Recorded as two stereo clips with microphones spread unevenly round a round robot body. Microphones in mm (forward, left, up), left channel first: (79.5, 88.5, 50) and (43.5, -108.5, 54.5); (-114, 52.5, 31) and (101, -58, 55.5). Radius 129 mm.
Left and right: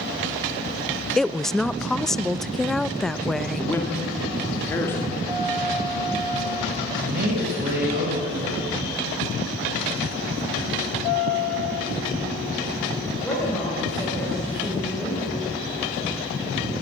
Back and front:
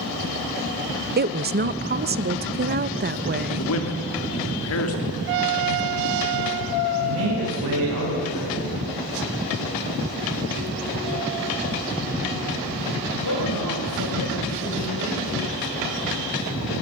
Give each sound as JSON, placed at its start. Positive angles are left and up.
{"t": 1.2, "sound": "a woman speaking", "azimuth_deg": -5, "distance_m": 0.6}
{"t": 3.6, "sound": "a man speaking", "azimuth_deg": 160, "distance_m": 2.5}
{"t": 7.0, "sound": "a man speaking", "azimuth_deg": -60, "distance_m": 5.0}
{"t": 13.2, "sound": "a man speaking", "azimuth_deg": 165, "distance_m": 4.5}